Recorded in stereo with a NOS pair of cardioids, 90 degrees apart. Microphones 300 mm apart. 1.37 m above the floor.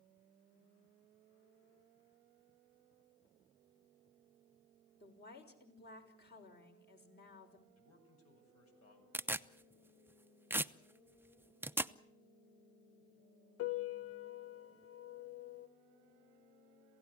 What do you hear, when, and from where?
5.0 s a woman speaking: 35° left, 6 m
7.8 s a man speaking: 60° left, 7.5 m
9.1 s tearing paper: 5° right, 0.7 m
13.6 s a piano: 50° left, 0.8 m